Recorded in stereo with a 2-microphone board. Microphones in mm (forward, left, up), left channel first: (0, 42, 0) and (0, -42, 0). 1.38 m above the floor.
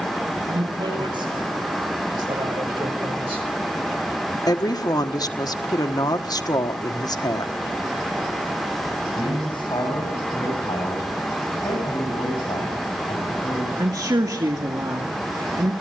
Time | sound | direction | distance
0.5 | a man speaking | 70° right (ahead or behind) | 8.5 m
4.5 | a woman speaking | 50° left (ahead or behind) | 1.3 m
9.1 | a man speaking | 60° left (ahead or behind) | 8 m
13.8 | a woman speaking | 50° right (ahead or behind) | 2 m